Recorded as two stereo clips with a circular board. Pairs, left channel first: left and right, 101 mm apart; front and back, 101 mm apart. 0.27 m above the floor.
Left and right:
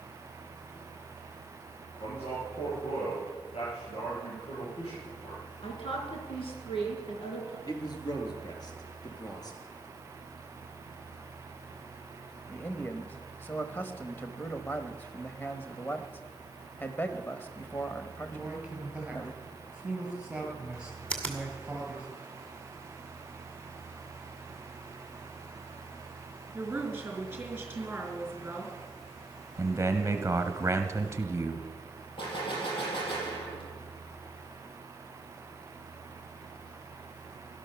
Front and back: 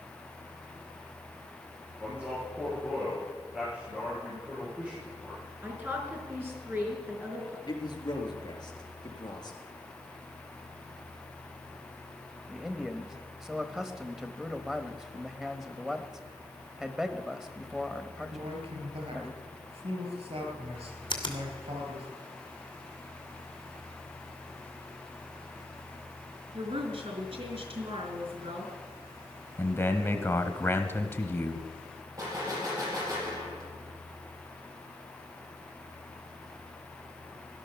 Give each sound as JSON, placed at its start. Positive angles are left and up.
{"t": 2.0, "sound": "a man speaking", "azimuth_deg": 100, "distance_m": 8.0}
{"t": 5.6, "sound": "a woman speaking", "azimuth_deg": 110, "distance_m": 4.5}
{"t": 7.7, "sound": "a man speaking", "azimuth_deg": 45, "distance_m": 4.0}
{"t": 12.5, "sound": "a man speaking", "azimuth_deg": 105, "distance_m": 1.0}
{"t": 18.3, "sound": "a man speaking", "azimuth_deg": -170, "distance_m": 4.5}
{"t": 21.1, "sound": "a finger snap", "azimuth_deg": 15, "distance_m": 2.0}
{"t": 26.5, "sound": "a woman speaking", "azimuth_deg": -160, "distance_m": 4.0}
{"t": 29.6, "sound": "a man speaking", "azimuth_deg": -50, "distance_m": 1.3}
{"t": 32.2, "sound": "a gunshot", "azimuth_deg": 125, "distance_m": 6.5}